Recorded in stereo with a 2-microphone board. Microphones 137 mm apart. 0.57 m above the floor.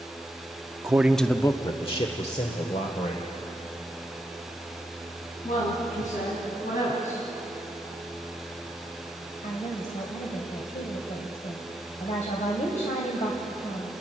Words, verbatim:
According to the booklet, the ship was simple to operate. Well, he said, what else? Tayo sa other thing, other thing. Ada siya ba yung shining got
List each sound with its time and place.
0.8 s a man speaking: 25° right (ahead or behind), 0.8 m; by 3.3 s 60° left (ahead or behind), 2.5 m
5.4 s a woman speaking: 75° left (ahead or behind), 4.5 m
9.4 s a woman speaking: 60° left (ahead or behind), 2.5 m